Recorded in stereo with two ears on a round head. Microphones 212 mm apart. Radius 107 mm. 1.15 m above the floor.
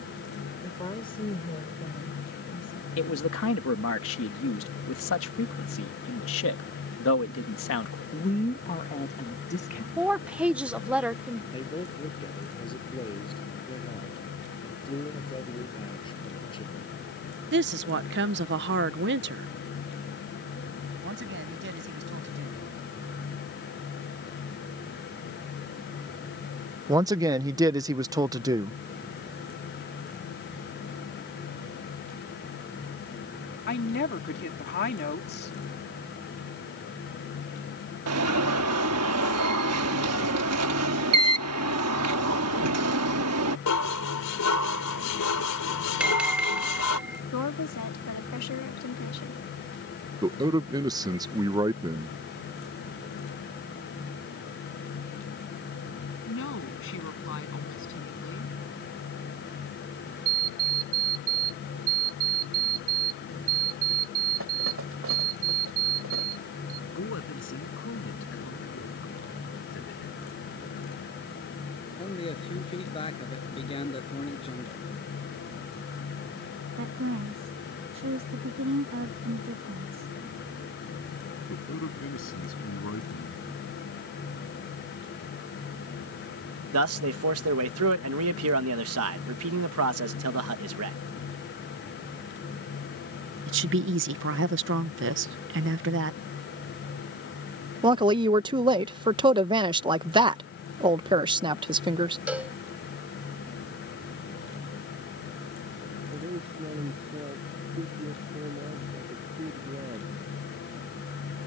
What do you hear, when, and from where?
0.6 s a woman speaking: 15° left (ahead or behind); by 2.9 s 40° left (ahead or behind)
3.0 s a man speaking: 60° left (ahead or behind)
8.1 s a woman speaking: 30° left (ahead or behind)
10.0 s a woman speaking: 5° right (ahead or behind)
11.5 s a man speaking: 25° left (ahead or behind)
17.5 s a woman speaking: 50° right (ahead or behind)
21.0 s a man speaking: 55° right (ahead or behind)
26.9 s a man speaking: 15° right (ahead or behind)
33.7 s a woman speaking: 45° left (ahead or behind)
38.1 s an alarm: 70° right (ahead or behind)
43.7 s dishes clattering: 85° left
46.0 s a bell: 5° right (ahead or behind)
47.3 s a woman speaking: 85° left
50.2 s a man speaking: 15° right (ahead or behind)
56.2 s a woman speaking: 65° left (ahead or behind)
60.2 s an alarm clock: 65° right (ahead or behind)
67.0 s a man speaking: 60° left (ahead or behind)
72.0 s a man speaking: 25° left (ahead or behind)
76.8 s a woman speaking: 55° right (ahead or behind)
81.5 s a man speaking: 65° left (ahead or behind)
86.7 s a man speaking: 70° right (ahead or behind)
93.5 s a woman speaking: 55° right (ahead or behind)
97.8 s a woman speaking: 20° right (ahead or behind)
102.3 s a cowbell: 5° right (ahead or behind)
106.1 s a man speaking: 25° right (ahead or behind)